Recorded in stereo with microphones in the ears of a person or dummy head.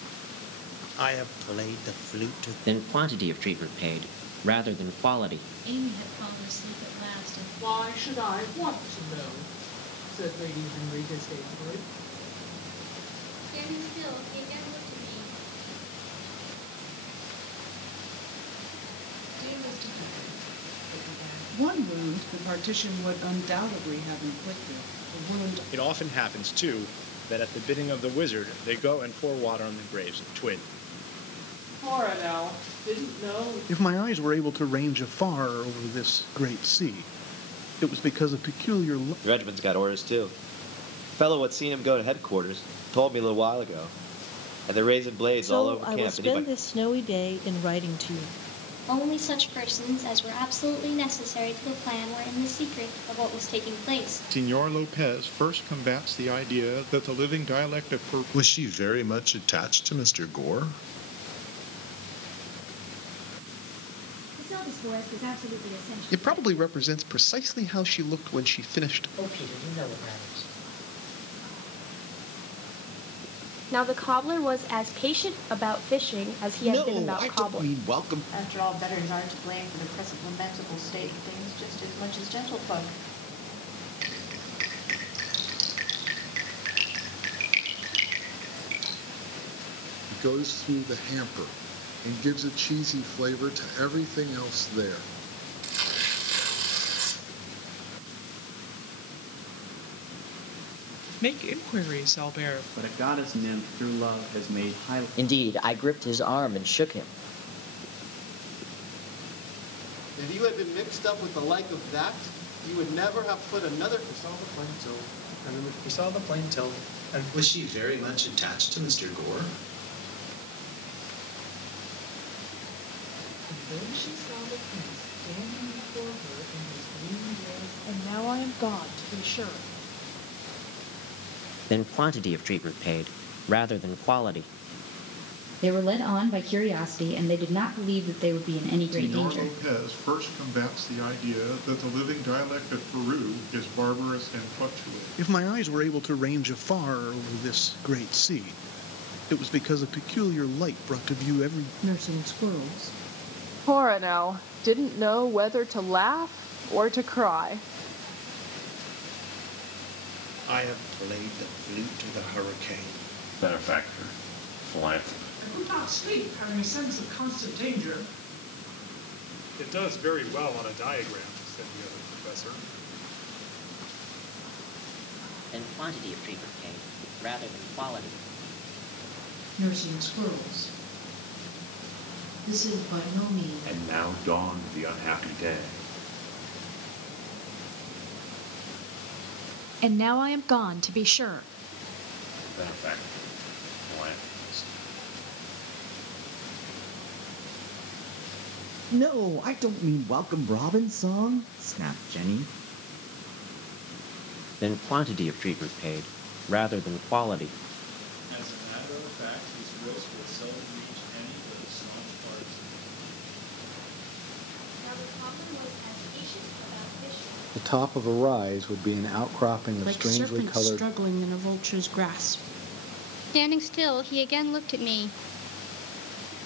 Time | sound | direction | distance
1.0 | a man speaking | 65° left (ahead or behind) | 1.1 m
2.7 | a man speaking | 60° right (ahead or behind) | 0.9 m
5.7 | a woman speaking | 60° right (ahead or behind) | 2.5 m
7.6 | a woman speaking | 15° left (ahead or behind) | 4 m
13.5 | a woman speaking | 55° right (ahead or behind) | 4.5 m
19.4 | a woman speaking | 75° right (ahead or behind) | 7 m
21.5 | a woman speaking | 60° right (ahead or behind) | 2.5 m
25.7 | a man speaking | 40° left (ahead or behind) | 0.8 m
31.8 | a woman speaking | 10° right (ahead or behind) | 4 m
33.7 | a man speaking | 15° left (ahead or behind) | 0.8 m
39.2 | a man speaking | 25° right (ahead or behind) | 0.8 m
45.4 | a woman speaking | 30° left (ahead or behind) | 0.6 m
48.9 | a woman speaking | 35° left (ahead or behind) | 3 m
54.3 | a man speaking | 50° right (ahead or behind) | 0.6 m
58.3 | a man speaking | 50° left (ahead or behind) | 0.8 m
64.4 | a woman speaking | 45° right (ahead or behind) | 1.9 m
66.1 | a man speaking | 60° left (ahead or behind) | 0.9 m
69.2 | a man speaking | 30° left (ahead or behind) | 5 m
73.7 | a woman speaking | 5° right (ahead or behind) | 1.0 m
76.6 | a man speaking | 30° right (ahead or behind) | 0.9 m
78.3 | a woman speaking | 25° left (ahead or behind) | 3.5 m
84.0 | dripping | 80° right | 9.5 m
90.1 | a man speaking | 70° right (ahead or behind) | 0.9 m
95.6 | tearing paper | 70° right (ahead or behind) | 2.5 m
101.2 | a woman speaking | 50° left (ahead or behind) | 1.3 m
102.8 | a man speaking | 50° right (ahead or behind) | 1.2 m
105.2 | a man speaking | 20° left (ahead or behind) | 0.9 m
110.2 | a man speaking | 75° left (ahead or behind) | 3.5 m
114.1 | a man speaking | 75° left (ahead or behind) | 3 m
115.8 | a man speaking | 55° left (ahead or behind) | 5.5 m
117.3 | a man speaking | 60° right (ahead or behind) | 4.5 m
123.5 | a woman speaking | 20° right (ahead or behind) | 4 m
127.9 | a woman speaking | 25° left (ahead or behind) | 2 m
131.7 | a man speaking | 55° left (ahead or behind) | 0.7 m
135.6 | a woman speaking | 30° right (ahead or behind) | 1.7 m
138.9 | a man speaking | 85° right | 2 m
145.2 | a man speaking | 50° left (ahead or behind) | 0.6 m
151.8 | a woman speaking | 60° right (ahead or behind) | 0.8 m
153.7 | a woman speaking | 15° right (ahead or behind) | 0.5 m
160.4 | a man speaking | 55° right (ahead or behind) | 2 m
163.4 | a man speaking | 70° left (ahead or behind) | 2.5 m
165.4 | a woman speaking | 80° right | 9 m
169.6 | a man speaking | 45° left (ahead or behind) | 3.5 m
175.5 | a man speaking | centre (ahead or behind) | 3 m
179.6 | a woman speaking | 80° right | 5.5 m
183.7 | a man speaking | 50° right (ahead or behind) | 2.5 m
189.8 | a woman speaking | 80° right | 0.6 m
192.6 | a man speaking | 65° left (ahead or behind) | 3.5 m
198.9 | a man speaking | 55° right (ahead or behind) | 0.6 m
204.6 | a man speaking | 5° left (ahead or behind) | 0.6 m
208.3 | a man speaking | 60° right (ahead or behind) | 6 m
214.8 | a woman speaking | 45° right (ahead or behind) | 8 m
217.6 | a man speaking | 15° right (ahead or behind) | 0.8 m
219.8 | a woman speaking | 60° right (ahead or behind) | 0.8 m
223.3 | a woman speaking | 55° left (ahead or behind) | 0.7 m